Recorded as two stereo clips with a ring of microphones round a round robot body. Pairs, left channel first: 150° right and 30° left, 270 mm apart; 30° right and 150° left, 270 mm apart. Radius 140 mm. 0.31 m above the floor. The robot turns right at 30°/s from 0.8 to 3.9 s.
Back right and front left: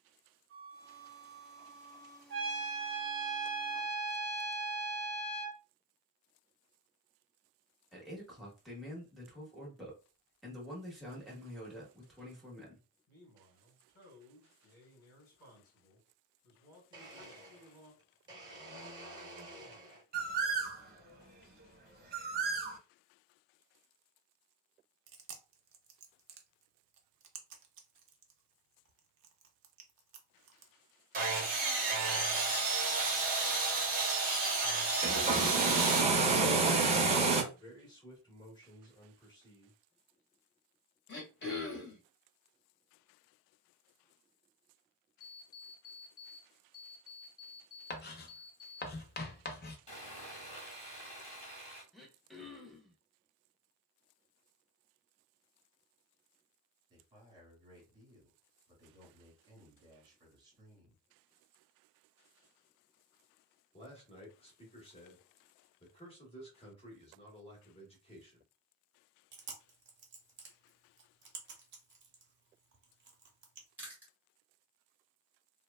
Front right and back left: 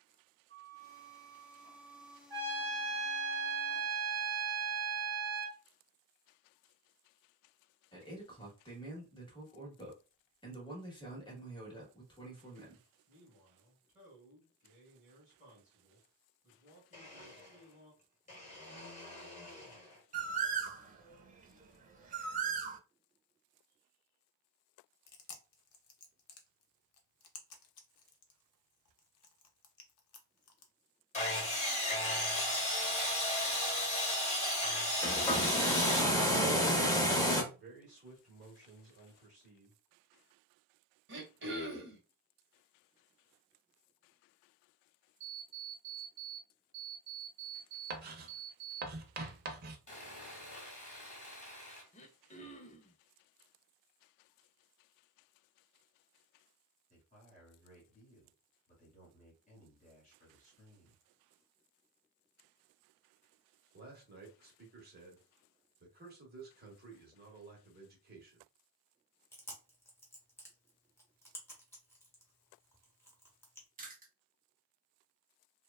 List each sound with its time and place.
0.5 s a flute: 125° left, 1.7 m; by 2.2 s 170° left, 1.7 m
2.3 s a trumpet: 75° left, 0.9 m; by 5.6 s 125° left, 0.9 m
7.9 s a man speaking: 60° right, 1.1 m
13.1 s a man speaking: 125° right, 1.8 m
16.9 s a blender: 25° right, 1.1 m
20.1 s a bird: 85° left, 0.6 m
25.1 s chewing: 10° right, 0.6 m
31.1 s sawing: 10° left, 1.0 m
35.0 s a hair dryer: 25° left, 0.7 m
37.5 s a man speaking: 155° left, 1.2 m
41.1 s throat clearing: straight behind, 1.1 m
45.2 s an alarm clock: 155° left, 0.9 m
47.9 s writing: straight behind, 0.6 m
49.9 s sawing: 90° right, 1.2 m
51.9 s throat clearing: 60° right, 0.6 m
56.9 s a man speaking: 25° right, 1.6 m
63.7 s a man speaking: 160° left, 1.1 m
69.3 s chewing: 45° left, 1.0 m
73.8 s chewing: 110° left, 1.3 m